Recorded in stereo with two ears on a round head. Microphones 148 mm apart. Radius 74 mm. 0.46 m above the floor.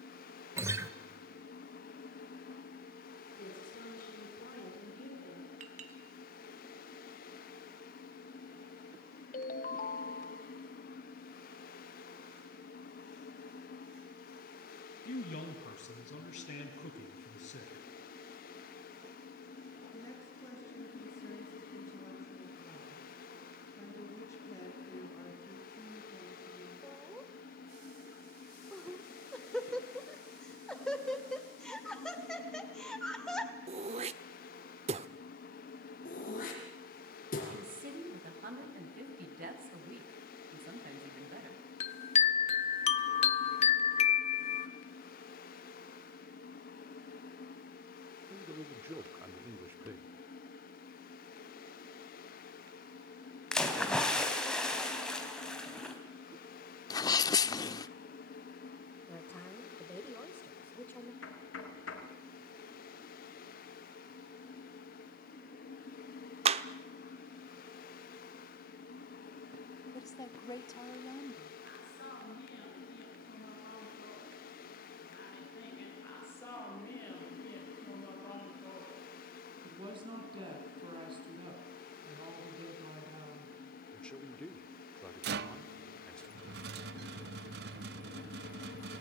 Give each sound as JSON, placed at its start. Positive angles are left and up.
{"t": 0.6, "sound": "a guitar", "side_deg": -15, "distance_m": 1.0}
{"t": 3.4, "sound": "a woman speaking", "side_deg": 60, "distance_m": 4.5}
{"t": 5.6, "sound": "a clink", "side_deg": -40, "distance_m": 2.5}
{"t": 9.3, "sound": "a ringtone", "side_deg": 50, "distance_m": 1.0}
{"t": 15.1, "sound": "a man speaking", "side_deg": 70, "distance_m": 3.5}
{"t": 19.9, "sound": "a woman speaking", "side_deg": 20, "distance_m": 8.0}
{"t": 26.8, "sound": "laughter", "side_deg": 5, "distance_m": 1.7}
{"t": 33.7, "sound": "throat clearing", "side_deg": -40, "distance_m": 0.9}
{"t": 36.0, "sound": "throat clearing", "side_deg": 50, "distance_m": 6.5}
{"t": 37.5, "sound": "a woman speaking", "side_deg": -55, "distance_m": 3.5}
{"t": 41.8, "sound": "a chime", "side_deg": 40, "distance_m": 1.2}
{"t": 48.3, "sound": "a man speaking", "side_deg": -15, "distance_m": 1.0}
{"t": 53.5, "sound": "a splash", "side_deg": 5, "distance_m": 3.5}
{"t": 56.9, "sound": "a sneeze", "side_deg": 25, "distance_m": 0.7}
{"t": 59.1, "sound": "a woman speaking", "side_deg": 10, "distance_m": 1.8}
{"t": 61.2, "sound": "knocking", "side_deg": 85, "distance_m": 4.0}
{"t": 66.5, "sound": "a clap", "side_deg": -35, "distance_m": 0.9}
{"t": 69.9, "sound": "a woman speaking", "side_deg": 25, "distance_m": 1.0}
{"t": 71.6, "sound": "a woman speaking", "side_deg": 65, "distance_m": 4.5}
{"t": 76.0, "sound": "a woman speaking", "side_deg": 15, "distance_m": 8.5}
{"t": 79.6, "sound": "a woman speaking", "side_deg": -30, "distance_m": 6.0}
{"t": 83.9, "sound": "a man speaking", "side_deg": 5, "distance_m": 1.4}
{"t": 85.2, "sound": "a rattle", "side_deg": -70, "distance_m": 0.6}